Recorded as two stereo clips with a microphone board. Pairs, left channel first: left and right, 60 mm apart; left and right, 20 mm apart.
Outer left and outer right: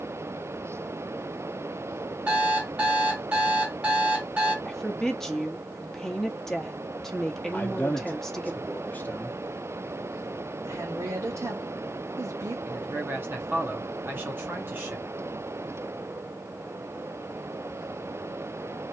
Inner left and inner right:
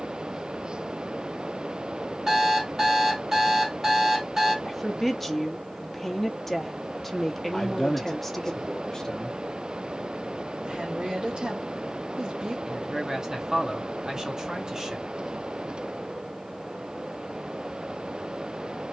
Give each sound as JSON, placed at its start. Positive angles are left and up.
{"t": 2.3, "sound": "an alarm clock", "side_deg": -25, "distance_m": 1.6}
{"t": 4.7, "sound": "a woman speaking", "side_deg": 10, "distance_m": 1.0}
{"t": 7.5, "sound": "a man speaking", "side_deg": 30, "distance_m": 1.1}
{"t": 10.6, "sound": "a woman speaking", "side_deg": -65, "distance_m": 1.5}
{"t": 12.7, "sound": "a man speaking", "side_deg": -35, "distance_m": 1.2}